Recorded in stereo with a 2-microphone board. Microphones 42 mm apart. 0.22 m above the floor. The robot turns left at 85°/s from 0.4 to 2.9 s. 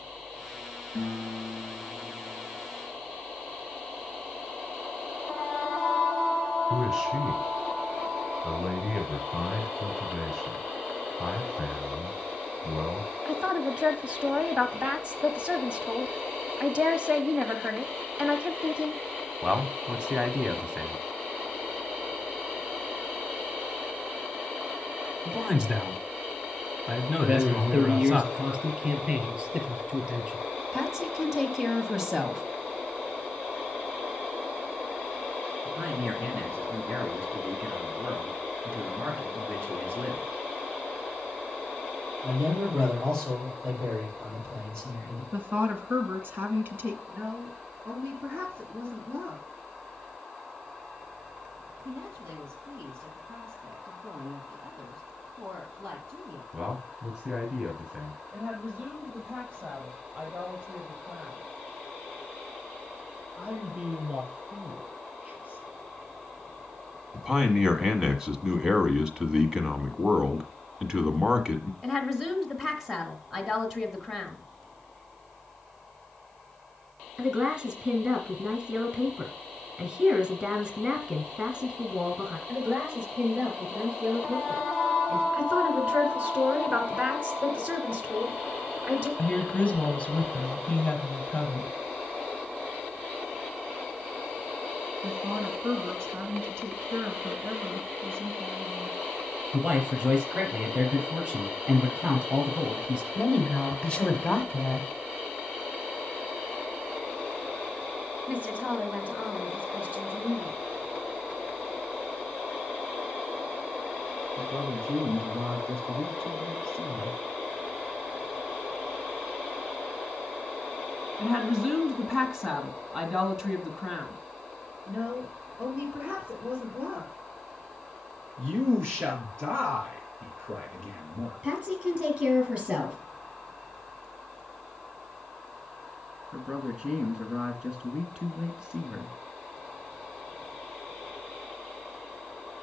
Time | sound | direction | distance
0.9 | a guitar | 110° left | 2.5 m
6.7 | a man speaking | 15° right (ahead or behind) | 1.2 m
13.2 | a woman speaking | 25° right (ahead or behind) | 1.0 m
19.4 | a man speaking | 20° right (ahead or behind) | 1.1 m
25.2 | a man speaking | 20° right (ahead or behind) | 1.1 m
27.2 | a man speaking | 30° right (ahead or behind) | 3.5 m
30.7 | a woman speaking | 10° right (ahead or behind) | 1.4 m
35.6 | a man speaking | 60° right (ahead or behind) | 3 m
42.2 | a man speaking | 75° right (ahead or behind) | 6 m
45.3 | a woman speaking | 55° right (ahead or behind) | 1.8 m
47.1 | a woman speaking | 60° right (ahead or behind) | 3 m
51.9 | a woman speaking | 75° right (ahead or behind) | 6.5 m
56.5 | a man speaking | 30° right (ahead or behind) | 2.5 m
58.3 | a woman speaking | 50° right (ahead or behind) | 5.5 m
63.4 | a man speaking | 30° right (ahead or behind) | 4.5 m
67.1 | a man speaking | 15° right (ahead or behind) | 1.4 m
71.8 | a woman speaking | 10° right (ahead or behind) | 2 m
77.2 | a woman speaking | 25° right (ahead or behind) | 2.5 m
82.5 | a woman speaking | 45° right (ahead or behind) | 5 m
85.3 | a woman speaking | 40° right (ahead or behind) | 2.5 m
89.2 | a woman speaking | 20° left (ahead or behind) | 1.7 m
95.0 | a woman speaking | 65° right (ahead or behind) | 3 m
99.5 | a man speaking | 45° right (ahead or behind) | 4.5 m
103.2 | a woman speaking | 25° left (ahead or behind) | 1.6 m
108.3 | a woman speaking | 35° right (ahead or behind) | 1.8 m
114.4 | a man speaking | 70° right (ahead or behind) | 5 m
121.2 | a woman speaking | 15° right (ahead or behind) | 2.5 m
124.9 | a woman speaking | 50° right (ahead or behind) | 4 m
128.4 | a man speaking | 65° right (ahead or behind) | 5 m
131.4 | a woman speaking | 35° right (ahead or behind) | 3.5 m
136.3 | a man speaking | 20° right (ahead or behind) | 3 m